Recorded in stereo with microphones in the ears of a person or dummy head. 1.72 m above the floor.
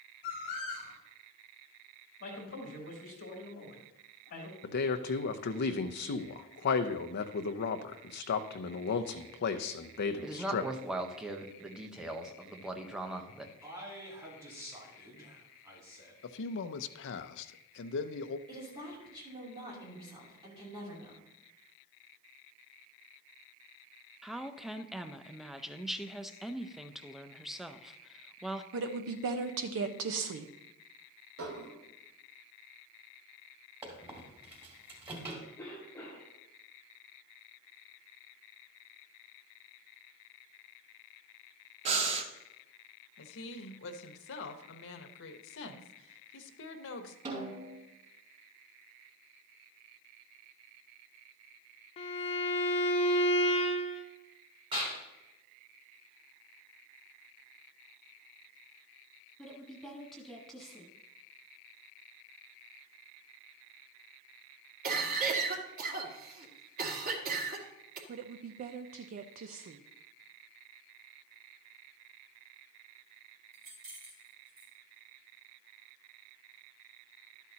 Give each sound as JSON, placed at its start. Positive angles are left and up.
{"t": 0.2, "sound": "a bird", "side_deg": 50, "distance_m": 4.0}
{"t": 2.2, "sound": "a man speaking", "side_deg": 55, "distance_m": 3.0}
{"t": 4.6, "sound": "a man speaking", "side_deg": 60, "distance_m": 0.7}
{"t": 10.2, "sound": "a man speaking", "side_deg": 0, "distance_m": 0.9}
{"t": 13.6, "sound": "a man speaking", "side_deg": -15, "distance_m": 3.0}
{"t": 16.2, "sound": "a man speaking", "side_deg": 65, "distance_m": 0.6}
{"t": 18.5, "sound": "a woman speaking", "side_deg": -25, "distance_m": 3.0}
{"t": 24.2, "sound": "a woman speaking", "side_deg": -5, "distance_m": 0.5}
{"t": 28.7, "sound": "a woman speaking", "side_deg": -70, "distance_m": 1.0}
{"t": 31.4, "sound": "dishes clattering", "side_deg": -75, "distance_m": 3.5}
{"t": 33.8, "sound": "a squeak", "side_deg": -25, "distance_m": 2.5}
{"t": 35.6, "sound": "a cough", "side_deg": 15, "distance_m": 4.0}
{"t": 41.9, "sound": "breathing", "side_deg": -30, "distance_m": 0.9}
{"t": 43.2, "sound": "a woman speaking", "side_deg": 70, "distance_m": 1.1}
{"t": 47.2, "sound": "a snare drum", "side_deg": -35, "distance_m": 3.5}
{"t": 52.0, "sound": "a violin", "side_deg": 35, "distance_m": 0.5}
{"t": 54.7, "sound": "a clap", "side_deg": -30, "distance_m": 4.0}
{"t": 59.4, "sound": "a woman speaking", "side_deg": 0, "distance_m": 1.4}
{"t": 64.8, "sound": "a cough", "side_deg": -50, "distance_m": 2.5}
{"t": 68.1, "sound": "a woman speaking", "side_deg": -40, "distance_m": 0.5}
{"t": 73.5, "sound": "keys jangling", "side_deg": -65, "distance_m": 3.0}